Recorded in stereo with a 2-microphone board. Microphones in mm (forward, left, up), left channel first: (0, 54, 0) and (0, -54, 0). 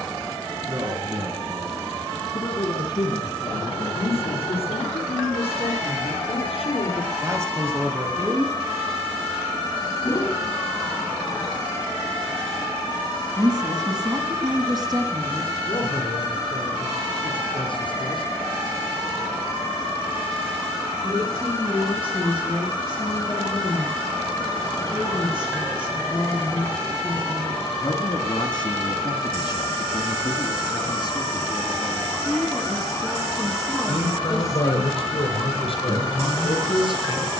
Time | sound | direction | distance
0.7 | a man speaking | 45° right (ahead or behind) | 2 m
2.2 | a man speaking | 35° left (ahead or behind) | 4 m
4.0 | a woman speaking | 65° left (ahead or behind) | 3 m
7.2 | a man speaking | 25° right (ahead or behind) | 3 m
10.0 | a whoosh | 35° left (ahead or behind) | 7.5 m
13.4 | a woman speaking | 40° right (ahead or behind) | 1.8 m
15.7 | a man speaking | 50° left (ahead or behind) | 2.5 m
21.0 | a woman speaking | 20° left (ahead or behind) | 5 m
27.8 | a man speaking | 45° left (ahead or behind) | 1.4 m
32.2 | a woman speaking | centre (ahead or behind) | 2.0 m
33.9 | a man speaking | 55° left (ahead or behind) | 3 m
35.9 | a man speaking | 50° right (ahead or behind) | 3 m